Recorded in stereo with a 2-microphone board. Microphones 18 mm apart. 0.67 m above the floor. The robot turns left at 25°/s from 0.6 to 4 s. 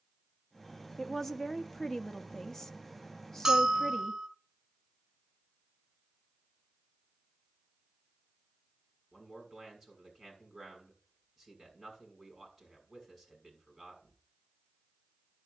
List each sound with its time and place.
1.0 s a woman speaking: 20° left (ahead or behind), 0.6 m; by 4.2 s 25° left (ahead or behind), 0.6 m
3.5 s a bell: 30° right (ahead or behind), 2 m; by 4.3 s 40° right (ahead or behind), 2 m
9.1 s a man speaking: 5° right (ahead or behind), 6 m